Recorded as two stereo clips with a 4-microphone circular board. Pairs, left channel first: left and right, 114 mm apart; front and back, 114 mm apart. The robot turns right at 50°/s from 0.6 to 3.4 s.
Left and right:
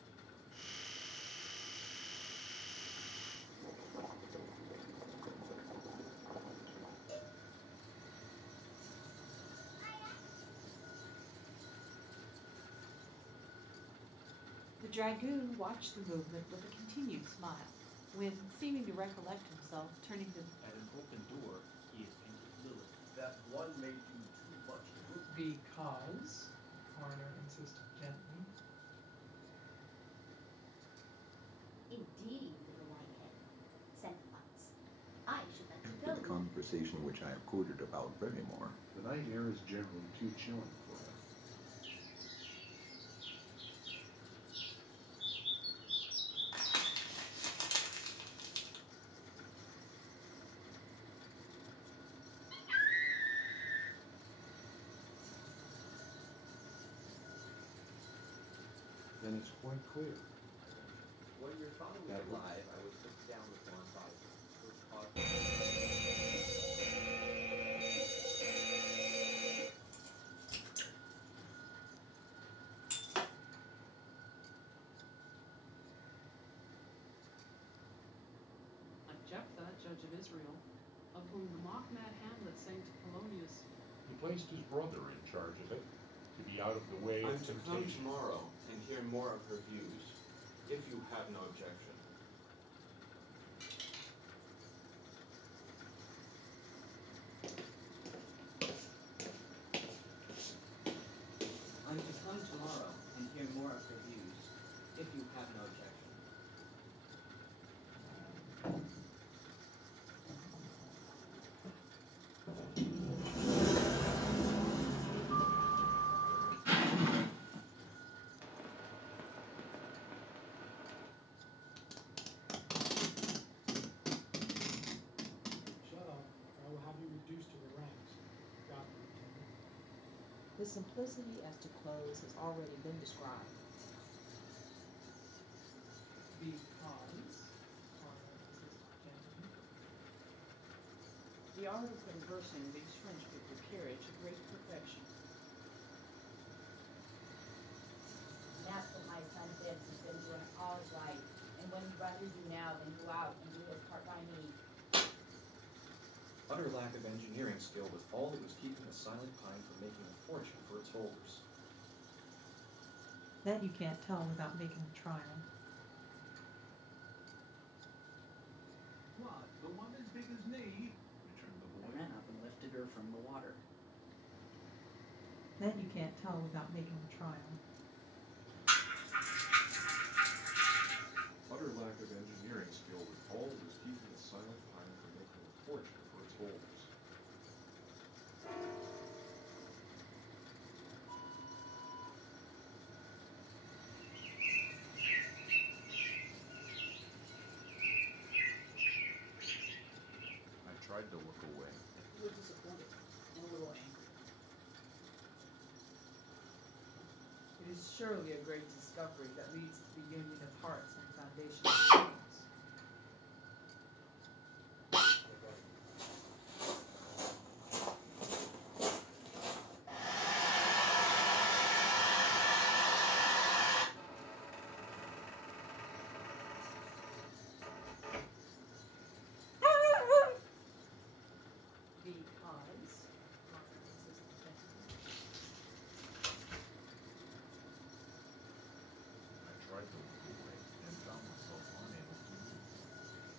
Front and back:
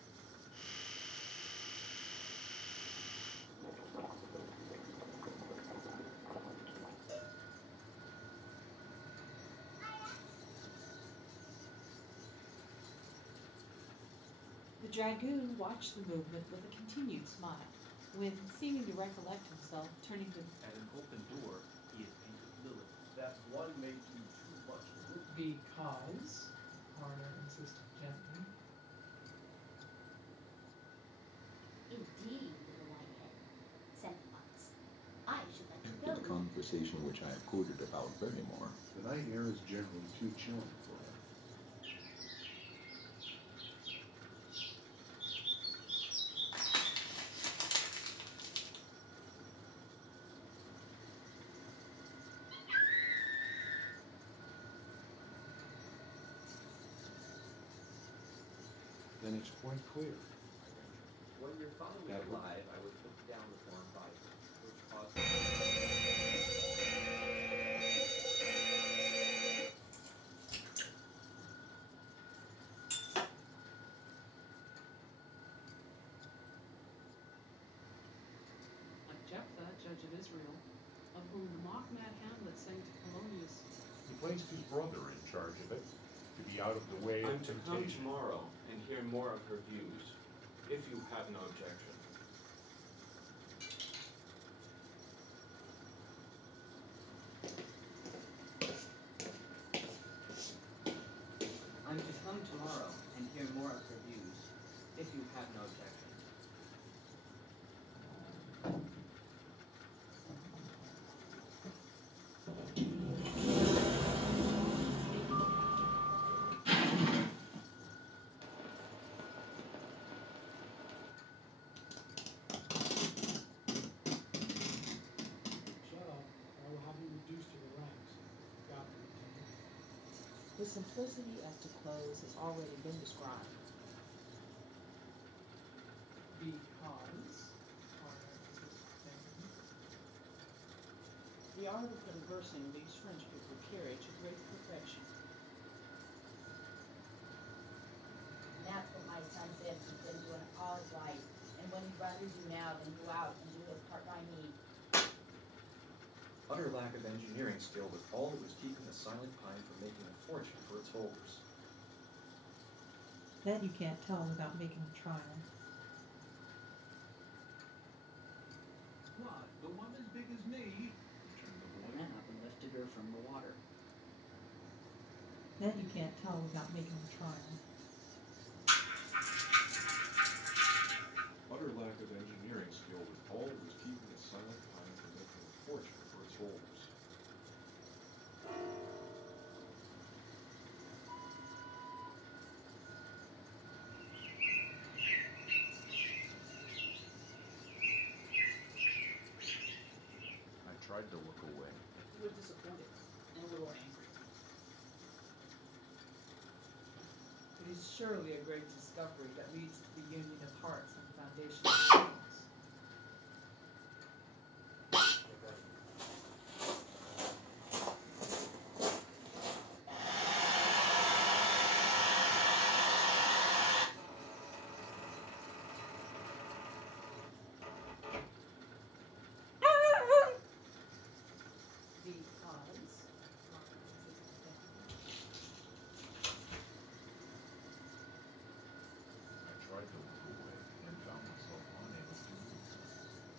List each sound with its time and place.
3.5 s boiling: 115° right, 0.8 m
7.1 s a cowbell: 120° left, 1.3 m
9.8 s a child speaking: 90° left, 1.1 m
14.8 s a woman speaking: 15° right, 0.9 m
20.6 s a man speaking: 110° left, 1.0 m
23.1 s a man speaking: 165° right, 1.8 m
25.3 s a woman speaking: straight behind, 2 m
31.9 s a woman speaking: 160° right, 1.7 m
35.8 s a man speaking: 25° right, 0.6 m
39.0 s a man speaking: 145° right, 1.0 m
41.8 s a bird: 100° left, 1.0 m
46.5 s crumpling: 45° left, 0.8 m
52.5 s a scream: 170° left, 2.5 m
59.2 s a man speaking: 85° left, 0.7 m
61.4 s a man speaking: 130° right, 2 m
65.2 s an alarm: 85° right, 0.5 m
69.8 s a crack: 135° right, 1.8 m
72.9 s breaking glass: 10° right, 1.6 m
79.1 s a woman speaking: 10° left, 1.5 m
84.1 s a man speaking: 50° right, 0.9 m
87.2 s a man speaking: 135° right, 1.4 m
93.6 s a dropped coin: 175° left, 2 m
97.4 s footsteps: 5° left, 1.3 m; by 102.8 s 170° left, 2.5 m
101.8 s a man speaking: 75° left, 1.6 m
108.0 s a sliding door: 30° left, 0.8 m
112.5 s a sliding door: 145° left, 0.7 m
116.7 s a zipper: 160° right, 2 m
118.4 s a pop: 160° right, 0.8 m
121.8 s tape being pulled: 5° left, 0.7 m
125.8 s a man speaking: 5° left, 1.6 m
130.6 s a woman speaking: 140° left, 0.7 m
136.3 s a woman speaking: 65° left, 1.3 m
141.6 s a woman speaking: 20° right, 1.4 m
148.6 s a woman speaking: 135° right, 1.7 m
154.9 s tearing paper: 65° right, 0.6 m
156.5 s a man speaking: 130° right, 1.4 m
163.4 s a woman speaking: 175° left, 1.0 m
169.1 s a man speaking: 160° right, 1.6 m
171.8 s a man speaking: 15° left, 1.2 m
175.6 s a woman speaking: 25° left, 1.0 m
178.7 s a rattle: 165° right, 1.8 m
181.5 s a man speaking: 35° right, 1.1 m
188.4 s a piano: 170° left, 1.8 m
191.1 s a flute: 105° left, 1.3 m
193.9 s a bird: 150° right, 1.4 m
200.6 s a man speaking: 40° right, 0.5 m
202.1 s a man speaking: 90° left, 1.3 m
207.6 s a woman speaking: 155° left, 1.1 m
211.6 s a drill: 135° right, 1.2 m
215.2 s footsteps: 65° left, 1.8 m; by 219.8 s 170° right, 1.6 m
219.9 s a hair dryer: 160° left, 1.6 m
223.9 s a squeak: 170° left, 2 m
229.6 s a dog barking: 110° left, 0.5 m
232.0 s a woman speaking: 175° left, 2 m
234.9 s sawing: straight ahead, 1.8 m
239.4 s a man speaking: 25° right, 1.2 m